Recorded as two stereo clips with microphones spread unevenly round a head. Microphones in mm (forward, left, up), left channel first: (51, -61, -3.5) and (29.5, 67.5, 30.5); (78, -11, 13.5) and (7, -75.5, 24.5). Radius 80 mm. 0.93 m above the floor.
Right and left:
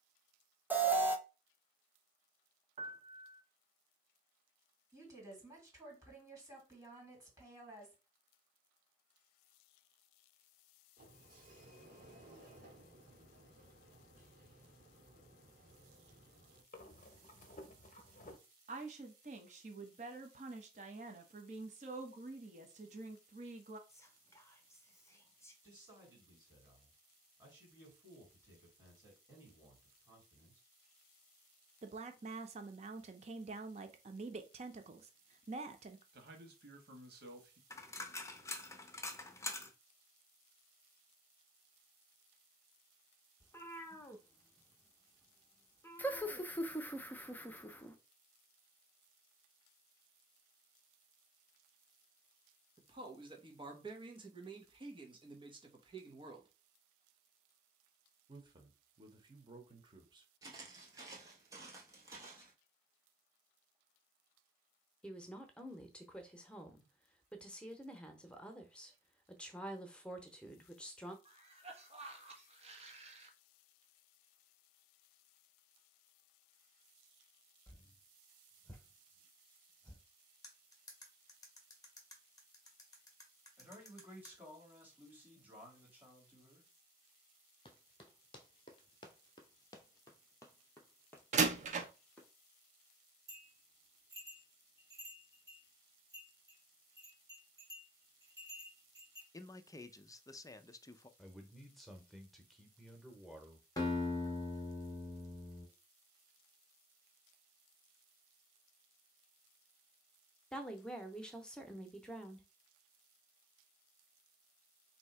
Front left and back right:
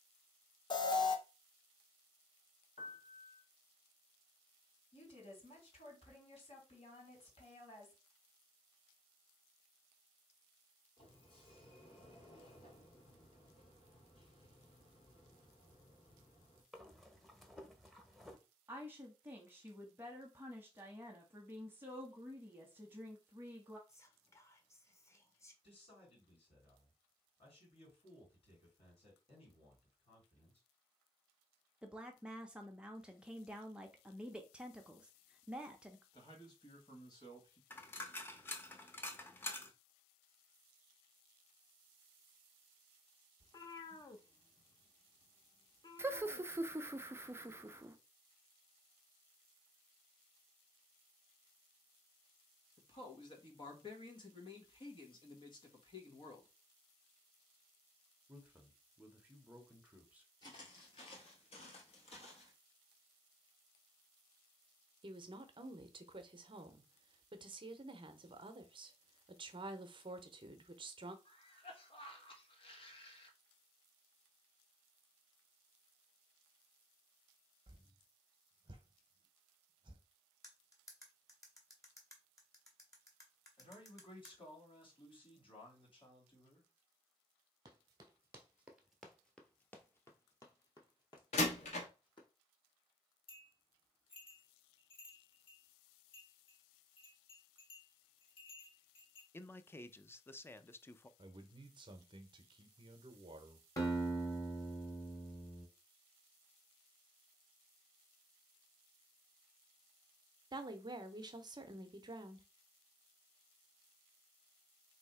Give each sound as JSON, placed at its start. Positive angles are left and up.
{"t": 0.7, "sound": "an alarm", "azimuth_deg": 15, "distance_m": 0.7}
{"t": 2.8, "sound": "a piano", "azimuth_deg": 75, "distance_m": 0.7}
{"t": 4.9, "sound": "a woman speaking", "azimuth_deg": 30, "distance_m": 2.5}
{"t": 11.0, "sound": "a sliding door", "azimuth_deg": 75, "distance_m": 1.6}
{"t": 16.7, "sound": "breathing", "azimuth_deg": -50, "distance_m": 0.9}
{"t": 18.7, "sound": "a woman speaking", "azimuth_deg": 145, "distance_m": 0.8}
{"t": 23.9, "sound": "whispering", "azimuth_deg": -15, "distance_m": 1.3}
{"t": 25.6, "sound": "a man speaking", "azimuth_deg": 25, "distance_m": 2.5}
{"t": 31.8, "sound": "a woman speaking", "azimuth_deg": 140, "distance_m": 0.6}
{"t": 36.1, "sound": "a man speaking", "azimuth_deg": 105, "distance_m": 1.3}
{"t": 37.7, "sound": "a dropped coin", "azimuth_deg": -5, "distance_m": 0.6}
{"t": 43.4, "sound": "a cat meowing", "azimuth_deg": 0, "distance_m": 0.7}
{"t": 46.0, "sound": "laughter", "azimuth_deg": -90, "distance_m": 0.5}
{"t": 52.8, "sound": "a man speaking", "azimuth_deg": 45, "distance_m": 1.3}
{"t": 58.3, "sound": "a man speaking", "azimuth_deg": 150, "distance_m": 0.9}
{"t": 60.4, "sound": "footsteps", "azimuth_deg": 90, "distance_m": 1.1}
{"t": 65.0, "sound": "a woman speaking", "azimuth_deg": -145, "distance_m": 0.7}
{"t": 71.2, "sound": "a cough", "azimuth_deg": 55, "distance_m": 1.4}
{"t": 77.7, "sound": "a whoosh", "azimuth_deg": -135, "distance_m": 1.0}
{"t": 80.4, "sound": "cutlery clinking", "azimuth_deg": -15, "distance_m": 2.0}
{"t": 83.6, "sound": "a man speaking", "azimuth_deg": 20, "distance_m": 2.5}
{"t": 87.7, "sound": "running footsteps", "azimuth_deg": -145, "distance_m": 1.1}
{"t": 91.3, "sound": "a door slam", "azimuth_deg": 70, "distance_m": 0.8}
{"t": 93.3, "sound": "a bell", "azimuth_deg": 30, "distance_m": 2.0}
{"t": 99.3, "sound": "a man speaking", "azimuth_deg": -20, "distance_m": 0.5}
{"t": 101.2, "sound": "a man speaking", "azimuth_deg": -150, "distance_m": 0.8}
{"t": 103.8, "sound": "a guitar", "azimuth_deg": -15, "distance_m": 2.0}
{"t": 110.5, "sound": "a woman speaking", "azimuth_deg": -135, "distance_m": 0.7}